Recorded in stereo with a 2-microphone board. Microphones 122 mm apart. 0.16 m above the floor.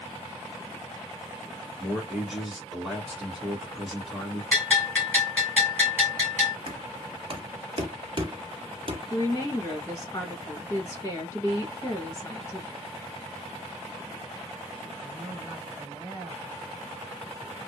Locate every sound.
1.8 s a man speaking: 5° right (ahead or behind), 2.0 m
4.5 s a bell: 10° left (ahead or behind), 1.5 m
6.7 s knocking: 40° right (ahead or behind), 1.2 m
9.1 s a woman speaking: 25° left (ahead or behind), 1.7 m
15.0 s a man speaking: 20° right (ahead or behind), 1.1 m